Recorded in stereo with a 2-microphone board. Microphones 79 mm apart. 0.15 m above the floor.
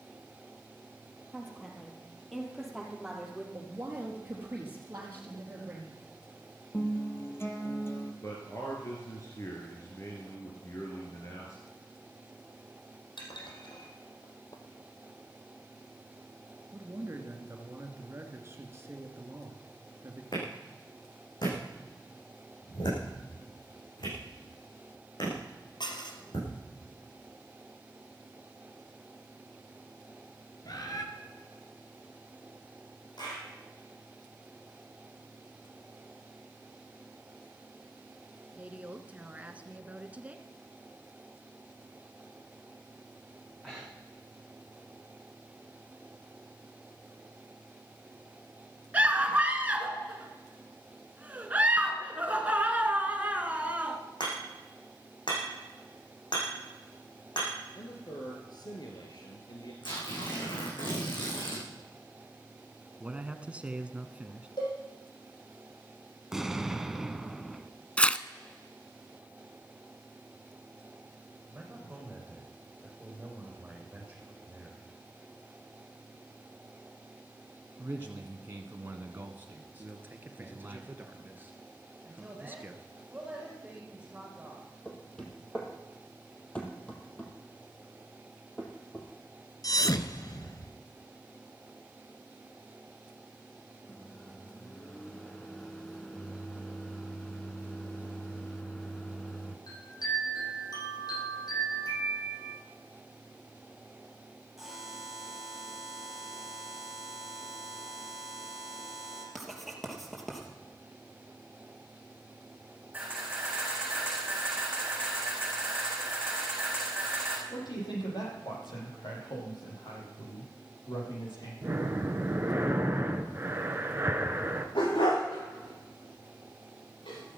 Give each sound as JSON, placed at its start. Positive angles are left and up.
{"t": 1.3, "sound": "a woman speaking", "side_deg": 5, "distance_m": 4.5}
{"t": 3.5, "sound": "a woman speaking", "side_deg": -25, "distance_m": 3.5}
{"t": 6.7, "sound": "a guitar", "side_deg": 30, "distance_m": 2.0}
{"t": 8.2, "sound": "a man speaking", "side_deg": 45, "distance_m": 2.5}
{"t": 13.2, "sound": "dishes clattering", "side_deg": 75, "distance_m": 4.0}
{"t": 14.5, "sound": "a splash", "side_deg": 55, "distance_m": 2.5}
{"t": 16.7, "sound": "a man speaking", "side_deg": -35, "distance_m": 2.5}
{"t": 20.3, "sound": "a clap", "side_deg": 65, "distance_m": 9.0}
{"t": 25.8, "sound": "dishes clattering", "side_deg": 65, "distance_m": 2.5}
{"t": 30.6, "sound": "a bird", "side_deg": 55, "distance_m": 2.5}
{"t": 33.2, "sound": "a clap", "side_deg": 65, "distance_m": 6.0}
{"t": 38.5, "sound": "a woman speaking", "side_deg": -20, "distance_m": 1.6}
{"t": 43.5, "sound": "breathing", "side_deg": 5, "distance_m": 5.0}
{"t": 48.9, "sound": "a scream", "side_deg": -20, "distance_m": 2.5}
{"t": 54.2, "sound": "hammering", "side_deg": 70, "distance_m": 7.5}
{"t": 57.8, "sound": "a man speaking", "side_deg": 60, "distance_m": 2.5}
{"t": 59.8, "sound": "tearing paper", "side_deg": 80, "distance_m": 7.0}
{"t": 63.0, "sound": "a man speaking", "side_deg": -15, "distance_m": 1.2}
{"t": 64.6, "sound": "a cowbell", "side_deg": 60, "distance_m": 6.5}
{"t": 66.3, "sound": "an explosion", "side_deg": -5, "distance_m": 0.9}
{"t": 68.0, "sound": "tearing paper", "side_deg": 15, "distance_m": 0.5}
{"t": 71.5, "sound": "a man speaking", "side_deg": -20, "distance_m": 7.0}
{"t": 77.8, "sound": "a man speaking", "side_deg": -25, "distance_m": 1.4}
{"t": 79.8, "sound": "a man speaking", "side_deg": -25, "distance_m": 2.0}
{"t": 82.0, "sound": "a woman speaking", "side_deg": -15, "distance_m": 8.0}
{"t": 84.8, "sound": "knocking", "side_deg": 15, "distance_m": 3.0}
{"t": 89.6, "sound": "a thud", "side_deg": 55, "distance_m": 1.0}
{"t": 93.9, "sound": "a microwave", "side_deg": 10, "distance_m": 1.3}
{"t": 99.7, "sound": "a chime", "side_deg": 55, "distance_m": 6.5}
{"t": 104.6, "sound": "a buzzer", "side_deg": -5, "distance_m": 5.0}
{"t": 109.3, "sound": "writing", "side_deg": 0, "distance_m": 3.5}
{"t": 112.9, "sound": "a camera shutter", "side_deg": -20, "distance_m": 7.5}
{"t": 117.5, "sound": "a man speaking", "side_deg": 65, "distance_m": 6.5}
{"t": 121.6, "sound": "breathing", "side_deg": -30, "distance_m": 1.6}
{"t": 124.8, "sound": "a dog barking", "side_deg": 85, "distance_m": 6.5}